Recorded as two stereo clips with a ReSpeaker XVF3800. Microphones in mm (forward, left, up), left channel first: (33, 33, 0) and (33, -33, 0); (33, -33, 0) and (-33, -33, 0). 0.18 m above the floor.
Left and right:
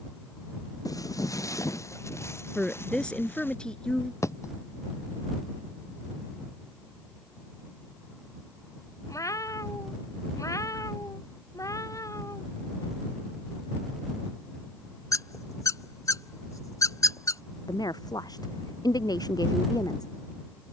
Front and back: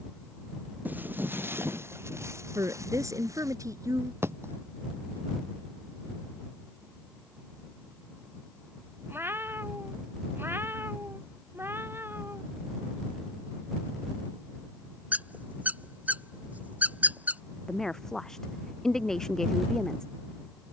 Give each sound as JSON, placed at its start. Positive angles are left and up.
{"t": 0.8, "sound": "footsteps", "azimuth_deg": 115}
{"t": 2.5, "sound": "a woman speaking", "azimuth_deg": 165}
{"t": 4.2, "sound": "a dropped coin", "azimuth_deg": 130}
{"t": 9.1, "sound": "a cat meowing", "azimuth_deg": 125}
{"t": 15.1, "sound": "a squeak", "azimuth_deg": 120}
{"t": 17.7, "sound": "a woman speaking", "azimuth_deg": 85}